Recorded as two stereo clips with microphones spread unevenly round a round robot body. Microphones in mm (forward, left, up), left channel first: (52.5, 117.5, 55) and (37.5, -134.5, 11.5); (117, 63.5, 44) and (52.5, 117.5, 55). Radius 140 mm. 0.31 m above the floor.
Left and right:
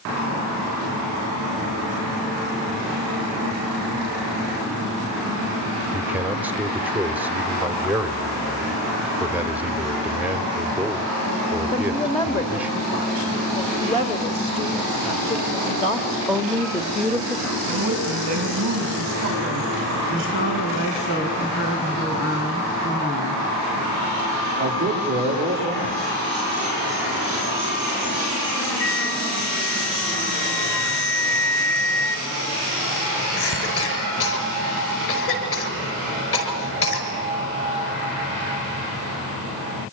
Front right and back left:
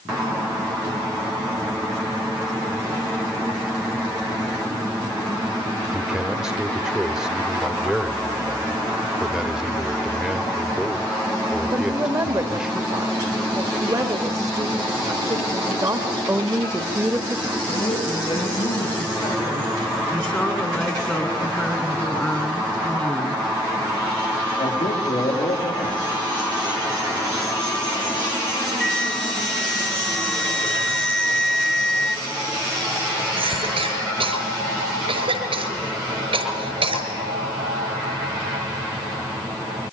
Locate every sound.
5.9 s a man speaking: 135° right, 1.3 m
11.7 s a woman speaking: 145° left, 1.5 m
16.3 s a woman speaking: 165° right, 0.9 m
17.7 s a woman speaking: 60° right, 2.5 m
20.1 s a woman speaking: 40° left, 3.5 m
24.6 s a man speaking: 25° right, 7 m
28.8 s a flute: 40° left, 0.6 m
33.4 s a cough: 135° left, 6.5 m